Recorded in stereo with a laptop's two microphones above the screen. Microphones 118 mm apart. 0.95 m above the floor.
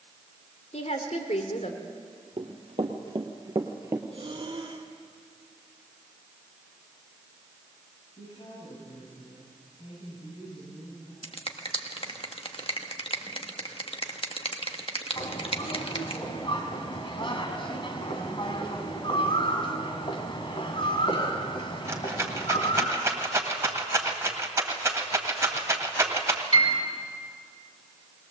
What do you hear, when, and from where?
0.7 s a woman speaking: 70° left (ahead or behind), 2.5 m
2.4 s running footsteps: 55° right (ahead or behind), 1.7 m; by 4.0 s 20° right (ahead or behind), 1.2 m
4.1 s breathing: 40° right (ahead or behind), 2.5 m
8.2 s a woman speaking: 65° left (ahead or behind), 8 m
11.2 s a finger snap: 50° left (ahead or behind), 1.2 m
15.2 s a bird: 45° left (ahead or behind), 2.5 m
21.9 s a rattle: 25° right (ahead or behind), 1.7 m
26.5 s a piano: 65° left (ahead or behind), 3 m